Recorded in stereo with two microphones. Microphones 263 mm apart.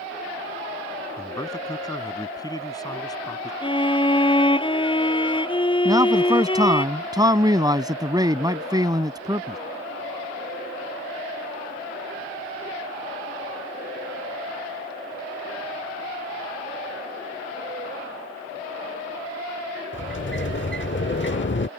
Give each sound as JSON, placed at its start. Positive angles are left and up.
{"t": 1.2, "sound": "a man speaking", "side_deg": 15}
{"t": 3.6, "sound": "a violin", "side_deg": 20}
{"t": 5.8, "sound": "a man speaking", "side_deg": -15}
{"t": 19.9, "sound": "a sliding door", "side_deg": 45}